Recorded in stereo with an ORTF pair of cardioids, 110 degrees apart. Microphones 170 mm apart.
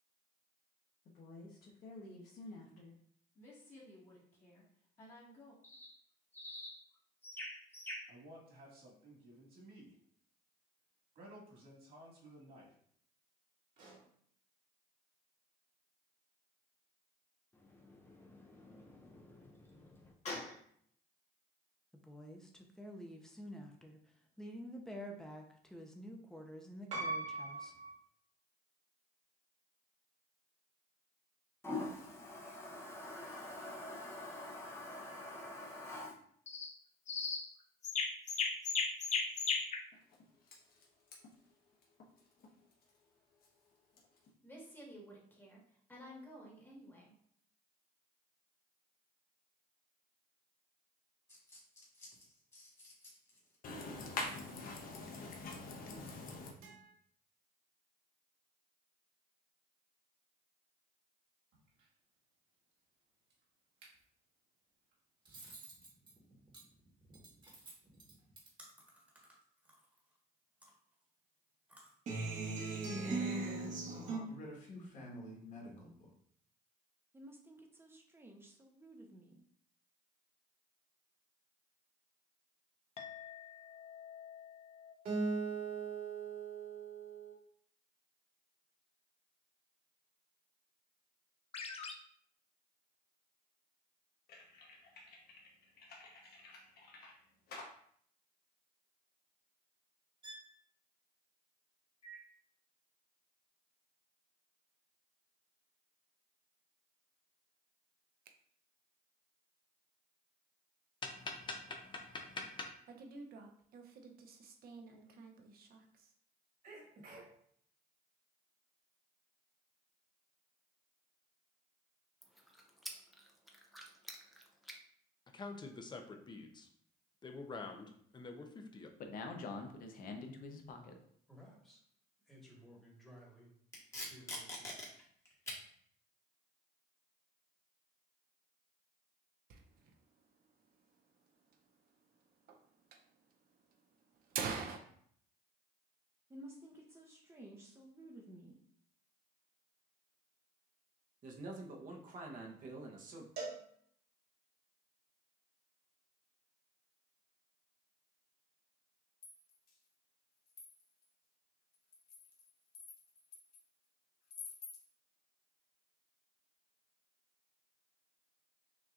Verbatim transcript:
The boys took their leave soon after. Miss Celia wouldn't care, and I'm going. I want to have something given to me. Gretel presents Hans with a knife. The boys took their leave soon after, leading the bear back to his new quarters in the carriage house. Miss Celia wouldn't care, and I'm going anyway. Family medical book. They must think it so strange, so rude of me. Like a dewdrop, ill-fitted to sustain unkindly shocks. I counted the separate beads. They were round, and there were fifty of them. But now John put his hand into his pocket. Perhaps, answered Morgan dryly. They must think it so strange, so rude of me. There's nothing but one Cryman pill and a soap.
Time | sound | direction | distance
1.1 | a woman speaking | 60° left | 1.0 m
3.4 | a woman speaking | 40° left | 1.8 m
5.6 | a bird | 15° left | 0.9 m
8.1 | a man speaking | 60° right | 2 m
13.8 | a pop | 55° right | 1.7 m
17.5 | a sliding door | 15° left | 0.6 m
20.2 | a gunshot | 45° left | 1.5 m
21.9 | a woman speaking | 5° left | 0.7 m
26.9 | a piano | 45° right | 1.5 m
31.6 | a toilet flushing | 15° left | 0.9 m
36.5 | a bird | 45° left | 0.6 m
39.9 | scissors | 65° left | 1.2 m
44.4 | a woman speaking | 15° left | 1.5 m
51.3 | a dropped coin | 20° left | 1.9 m
53.6 | ticking | 55° left | 0.8 m
56.6 | a guitar | 65° right | 2.0 m
61.5 | a crack | 70° right | 1.5 m
65.2 | cutlery clinking | 30° right | 1.4 m
68.6 | chewing | 5° right | 1.4 m
72.1 | a guitar | 45° right | 1.2 m
74.3 | a man speaking | 45° left | 1.7 m
77.1 | a woman speaking | 15° right | 0.8 m
83.0 | a clink | 45° left | 0.6 m
85.0 | a guitar | 65° right | 1.9 m
91.5 | a ringtone | 40° left | 0.5 m
94.3 | typing on a keyboard | 70° left | 1.0 m
100.2 | a violin | 30° right | 0.9 m
102.0 | a microwave | 40° left | 2.5 m
108.2 | a finger snap | 65° right | 0.6 m
111.0 | ticking | 30° left | 0.6 m
112.9 | a woman speaking | 60° right | 1.0 m
116.6 | a sneeze | 55° right | 1.8 m
122.2 | chewing | straight ahead | 0.7 m
125.3 | a man speaking | 25° left | 0.7 m
129.0 | a man speaking | 55° left | 0.8 m
131.3 | a man speaking | straight ahead | 1.5 m
133.7 | tape being pulled | 15° left | 1.4 m
139.5 | a door slam | 60° right | 0.6 m
146.3 | a woman speaking | 15° right | 0.9 m
151.2 | a man speaking | 55° right | 1.0 m
153.4 | a cowbell | 65° right | 1.2 m
159.2 | a rattle | 60° left | 1.1 m